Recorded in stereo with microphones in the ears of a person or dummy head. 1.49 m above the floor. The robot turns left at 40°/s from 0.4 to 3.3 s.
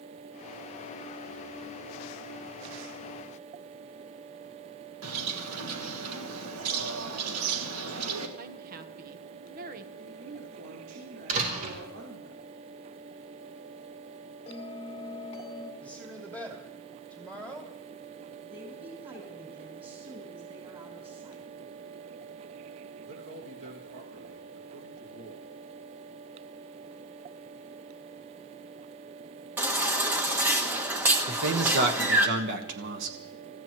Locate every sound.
5.0 s a bird: 85° right, 2 m
8.4 s a woman speaking: 50° right (ahead or behind), 1.2 m
10.0 s a woman speaking: 85° right, 4.5 m
11.3 s a door slam: 40° right (ahead or behind), 3.5 m
14.5 s a bell: 30° left (ahead or behind), 2.5 m
15.8 s a woman speaking: 25° right (ahead or behind), 2.5 m
18.5 s a woman speaking: 30° right (ahead or behind), 6.5 m
23.0 s a man speaking: 75° right (ahead or behind), 2.5 m
29.6 s a baby crying: 10° right (ahead or behind), 1.3 m
31.3 s a man speaking: 65° right (ahead or behind), 1.4 m